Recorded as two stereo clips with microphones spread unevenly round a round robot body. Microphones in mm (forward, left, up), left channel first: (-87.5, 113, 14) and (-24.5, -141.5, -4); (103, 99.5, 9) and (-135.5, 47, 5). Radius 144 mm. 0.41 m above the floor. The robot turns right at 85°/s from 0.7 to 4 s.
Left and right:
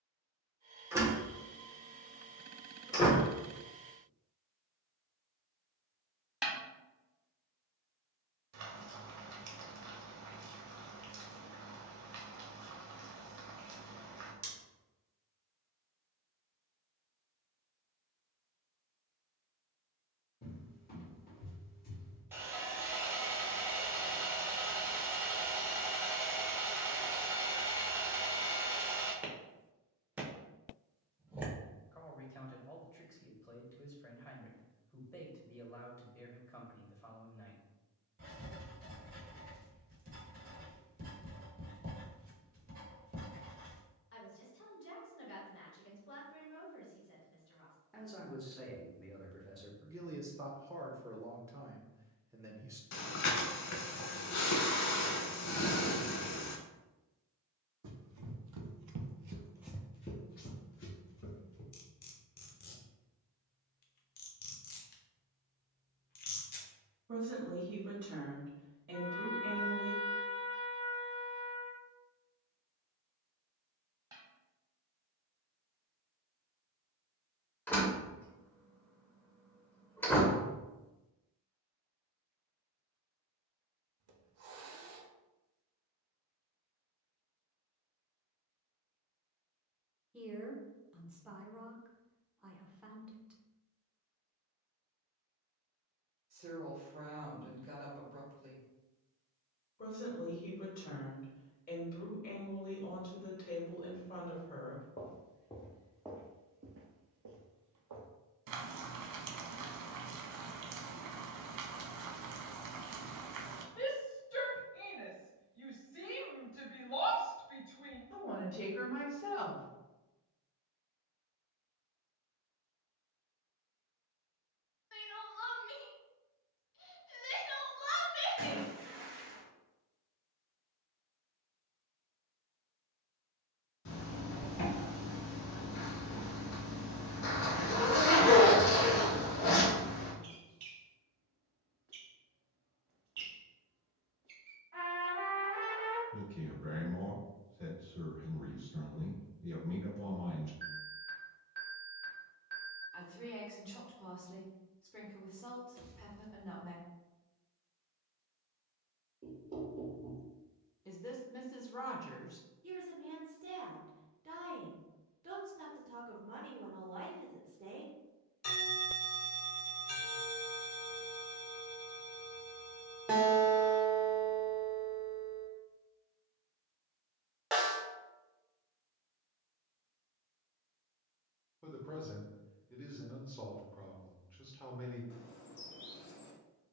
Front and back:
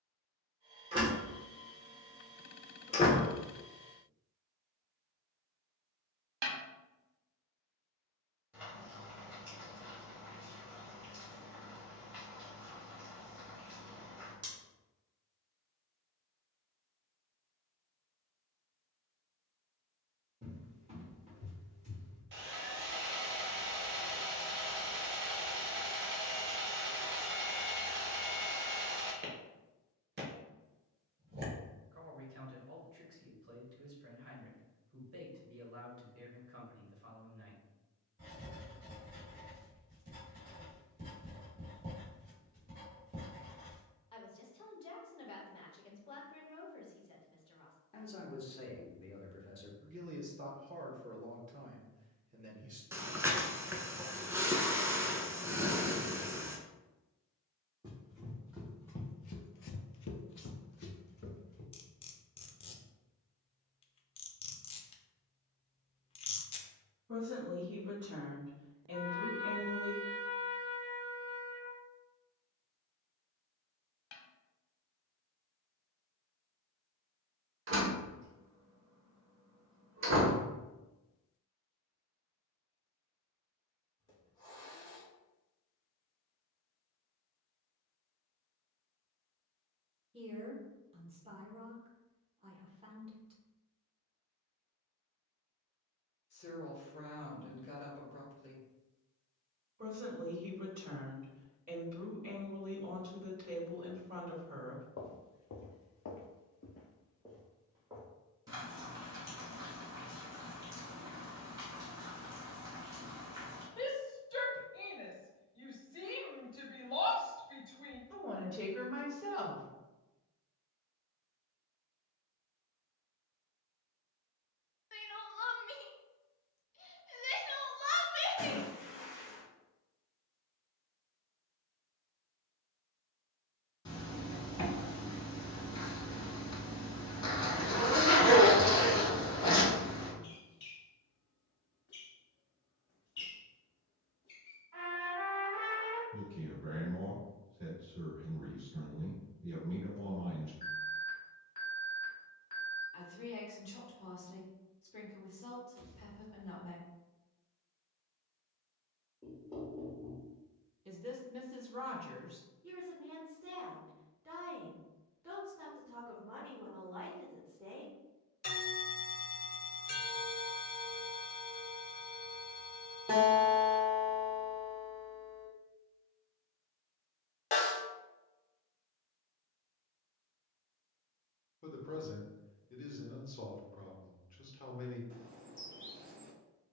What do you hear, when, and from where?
0.9 s a door slam: 135° right, 0.9 m; by 3.3 s 60° left, 0.9 m
6.4 s a snare drum: 165° right, 1.1 m
8.5 s frying: 85° right, 1.0 m
14.4 s scissors: 130° right, 1.5 m
20.4 s a cupboard door: 145° left, 1.4 m
22.3 s sawing: 150° right, 0.7 m
29.2 s a clap: 155° right, 0.8 m
31.9 s a man speaking: 175° right, 1.4 m
38.2 s writing: 115° right, 1.4 m
44.1 s a woman speaking: 75° left, 1.1 m
47.9 s a man speaking: 5° left, 0.7 m
49.8 s a man speaking: 140° right, 0.8 m
52.9 s breathing: 110° left, 0.7 m
57.8 s running footsteps: 90° right, 1.3 m; by 61.6 s 60° left, 1.8 m
61.7 s cutlery clinking: 65° left, 0.5 m
67.1 s a woman speaking: 120° right, 1.8 m
68.9 s a trumpet: 40° left, 1.7 m
74.1 s a snare drum: straight ahead, 0.9 m
77.7 s a door slam: 170° right, 0.9 m
84.0 s a hiss: 60° right, 0.6 m
90.1 s a woman speaking: 150° right, 0.8 m
96.3 s a woman speaking: 35° right, 1.1 m
99.8 s a woman speaking: 155° left, 1.5 m
105.0 s footsteps: 45° left, 1.1 m; by 108.1 s 90° right, 1.1 m
108.5 s frying: 90° right, 0.7 m
113.8 s a shout: 70° left, 1.9 m
118.1 s a woman speaking: 100° left, 1.4 m
124.9 s crying: 65° left, 0.7 m
128.4 s a splash: 95° right, 1.5 m
133.8 s a zipper: 85° left, 1.6 m
140.2 s a squeak: 45° right, 0.6 m
144.7 s a trumpet: 130° right, 1.9 m
146.1 s a man speaking: 115° right, 1.6 m
150.6 s an alarm: 55° right, 1.6 m
152.9 s a woman speaking: 10° left, 1.3 m
155.8 s a pop: 135° right, 0.8 m
159.2 s knocking: 70° right, 0.6 m
160.8 s a woman speaking: 175° left, 0.8 m
162.6 s a woman speaking: 95° right, 0.8 m
168.4 s a bell: 65° left, 0.8 m
173.1 s a guitar: 145° right, 0.9 m
177.5 s a snare drum: straight ahead, 0.6 m
181.6 s a man speaking: 15° left, 0.8 m
185.1 s a bird: 135° left, 1.0 m